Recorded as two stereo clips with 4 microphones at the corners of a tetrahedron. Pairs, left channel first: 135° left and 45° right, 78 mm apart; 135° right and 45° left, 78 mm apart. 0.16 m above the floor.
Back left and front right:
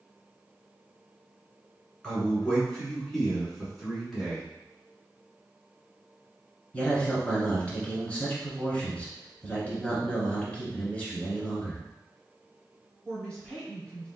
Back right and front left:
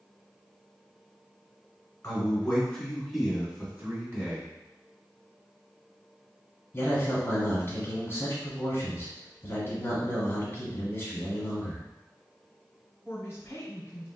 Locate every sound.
2.0 s a man speaking: 155° right, 1.2 m; by 4.5 s 40° left, 1.4 m
6.7 s a man speaking: 165° right, 1.2 m
13.1 s a woman speaking: 155° right, 1.3 m